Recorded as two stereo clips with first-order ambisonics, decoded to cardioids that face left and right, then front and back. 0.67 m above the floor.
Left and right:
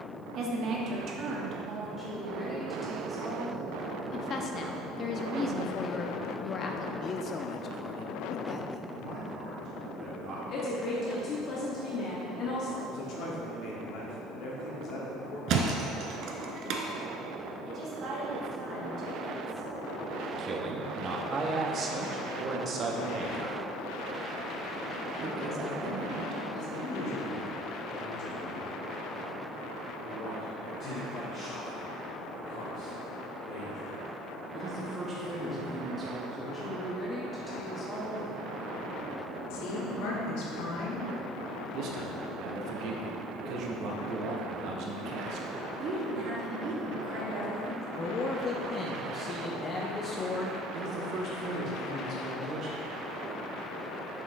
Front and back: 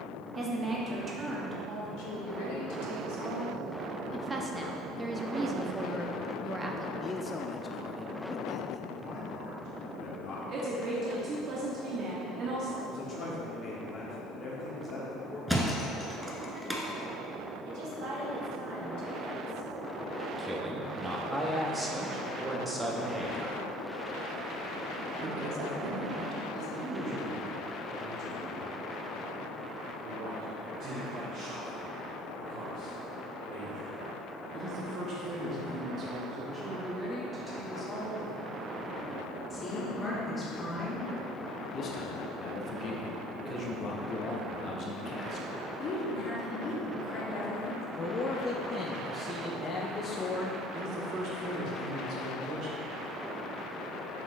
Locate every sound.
0.3 s a woman speaking: 120° right, 1.0 m
2.0 s a woman speaking: straight ahead, 1.7 m
4.1 s a woman speaking: 115° left, 0.6 m
7.0 s a man speaking: 70° left, 0.5 m
8.9 s a man speaking: 40° right, 1.9 m
10.5 s a woman speaking: 135° left, 0.9 m
12.8 s a man speaking: 60° left, 1.6 m
15.5 s a thud: 95° right, 0.8 m
17.6 s a woman speaking: 150° right, 2.5 m
20.4 s a man speaking: 110° right, 0.6 m
25.2 s a woman speaking: 145° right, 1.0 m
26.5 s a man speaking: 130° left, 1.9 m
30.0 s a man speaking: 140° left, 1.9 m
34.5 s a man speaking: 155° right, 1.2 m
36.5 s a woman speaking: 120° left, 1.0 m
39.5 s a woman speaking: 80° left, 1.7 m
41.7 s a man speaking: 55° right, 1.0 m
45.8 s a woman speaking: 55° right, 1.7 m
48.0 s a man speaking: 55° left, 0.5 m
50.7 s a man speaking: 140° right, 1.5 m